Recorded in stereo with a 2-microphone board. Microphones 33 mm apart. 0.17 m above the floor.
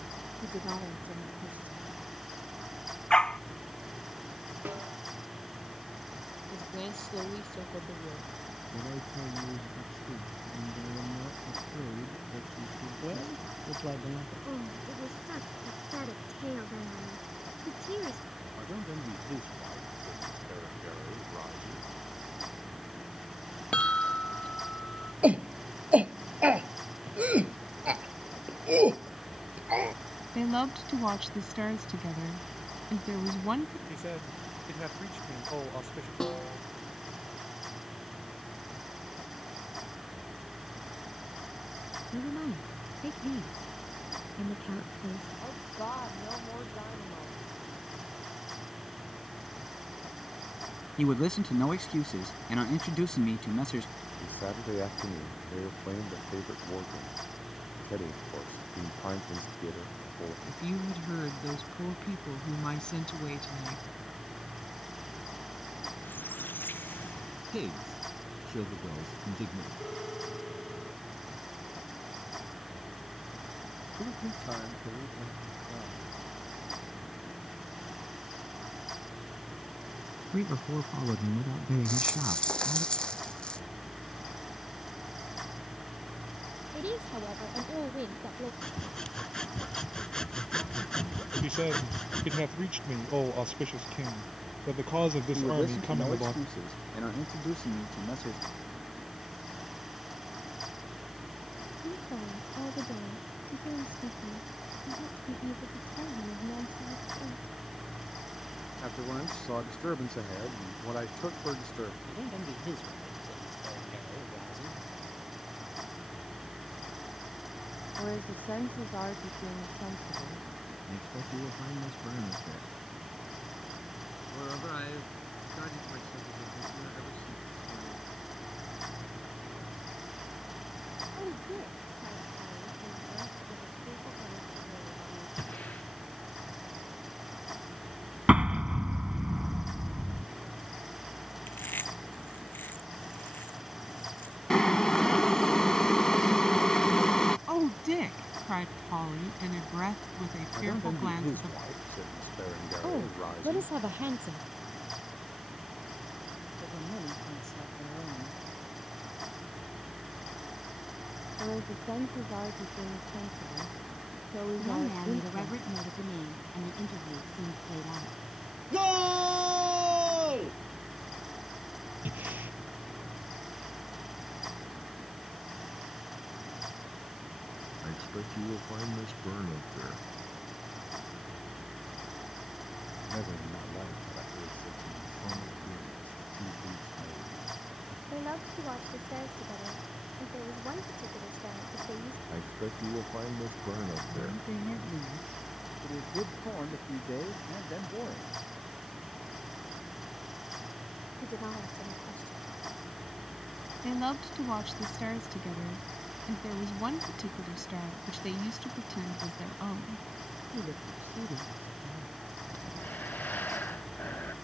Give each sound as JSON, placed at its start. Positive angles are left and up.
{"t": 0.4, "sound": "a woman speaking", "side_deg": -50}
{"t": 3.1, "sound": "a dog barking", "side_deg": 20}
{"t": 4.7, "sound": "a snare drum", "side_deg": -80}
{"t": 6.5, "sound": "a woman speaking", "side_deg": 15}
{"t": 8.7, "sound": "a man speaking", "side_deg": 5}
{"t": 13.0, "sound": "a man speaking", "side_deg": -5}
{"t": 14.4, "sound": "a woman speaking", "side_deg": -10}
{"t": 18.6, "sound": "a man speaking", "side_deg": -40}
{"t": 23.7, "sound": "a chime", "side_deg": 40}
{"t": 25.2, "sound": "a shout", "side_deg": -45}
{"t": 30.3, "sound": "a woman speaking", "side_deg": -15}
{"t": 33.9, "sound": "a man speaking", "side_deg": -10}
{"t": 36.2, "sound": "a snare drum", "side_deg": 10}
{"t": 42.1, "sound": "a woman speaking", "side_deg": 0}
{"t": 45.4, "sound": "a woman speaking", "side_deg": 80}
{"t": 51.0, "sound": "a man speaking", "side_deg": 20}
{"t": 54.2, "sound": "a man speaking", "side_deg": 65}
{"t": 60.5, "sound": "a woman speaking", "side_deg": 25}
{"t": 66.0, "sound": "a squeak", "side_deg": 90}
{"t": 67.5, "sound": "a man speaking", "side_deg": -10}
{"t": 69.8, "sound": "a phone ringing", "side_deg": 10}
{"t": 74.0, "sound": "a man speaking", "side_deg": -15}
{"t": 80.3, "sound": "a man speaking", "side_deg": -25}
{"t": 81.8, "sound": "a rattle", "side_deg": 25}
{"t": 86.7, "sound": "a woman speaking", "side_deg": -50}
{"t": 88.6, "sound": "sawing", "side_deg": 20}
{"t": 91.4, "sound": "a man speaking", "side_deg": -35}
{"t": 95.3, "sound": "a man speaking", "side_deg": 25}
{"t": 101.8, "sound": "a woman speaking", "side_deg": 70}
{"t": 108.8, "sound": "a man speaking", "side_deg": 20}
{"t": 112.1, "sound": "a man speaking", "side_deg": 0}
{"t": 118.0, "sound": "a woman speaking", "side_deg": 65}
{"t": 120.9, "sound": "a man speaking", "side_deg": -10}
{"t": 124.3, "sound": "a man speaking", "side_deg": 45}
{"t": 131.1, "sound": "a woman speaking", "side_deg": -35}
{"t": 135.4, "sound": "breathing", "side_deg": 55}
{"t": 138.3, "sound": "an explosion", "side_deg": -35}
{"t": 141.5, "sound": "chewing", "side_deg": 85}
{"t": 144.5, "sound": "boiling", "side_deg": 20}
{"t": 147.5, "sound": "a woman speaking", "side_deg": -10}
{"t": 150.6, "sound": "a man speaking", "side_deg": 70}
{"t": 152.8, "sound": "a woman speaking", "side_deg": -70}
{"t": 156.6, "sound": "a woman speaking", "side_deg": 10}
{"t": 161.4, "sound": "a woman speaking", "side_deg": -5}
{"t": 164.6, "sound": "a woman speaking", "side_deg": 30}
{"t": 168.7, "sound": "a shout", "side_deg": -35}
{"t": 172.1, "sound": "breathing", "side_deg": -70}
{"t": 177.8, "sound": "a man speaking", "side_deg": -5}
{"t": 183.1, "sound": "a man speaking", "side_deg": 50}
{"t": 188.1, "sound": "a woman speaking", "side_deg": -55}
{"t": 192.3, "sound": "a man speaking", "side_deg": -70}
{"t": 194.1, "sound": "a woman speaking", "side_deg": 45}
{"t": 195.8, "sound": "a man speaking", "side_deg": 40}
{"t": 201.2, "sound": "a woman speaking", "side_deg": 45}
{"t": 203.8, "sound": "a woman speaking", "side_deg": -10}
{"t": 210.5, "sound": "a woman speaking", "side_deg": -80}
{"t": 212.5, "sound": "breathing", "side_deg": 60}